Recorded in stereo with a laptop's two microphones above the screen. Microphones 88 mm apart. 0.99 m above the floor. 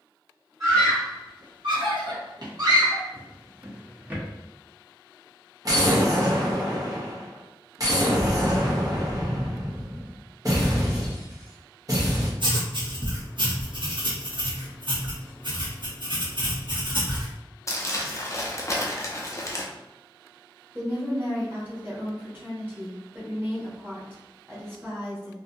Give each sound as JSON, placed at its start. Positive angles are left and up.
{"t": 0.6, "sound": "a scream", "side_deg": -45, "distance_m": 1.1}
{"t": 3.1, "sound": "a drawer", "side_deg": -25, "distance_m": 0.9}
{"t": 5.7, "sound": "an explosion", "side_deg": -45, "distance_m": 0.9}
{"t": 12.4, "sound": "writing", "side_deg": -65, "distance_m": 1.1}
{"t": 17.7, "sound": "crumpling", "side_deg": 35, "distance_m": 0.5}
{"t": 20.8, "sound": "a woman speaking", "side_deg": -25, "distance_m": 1.0}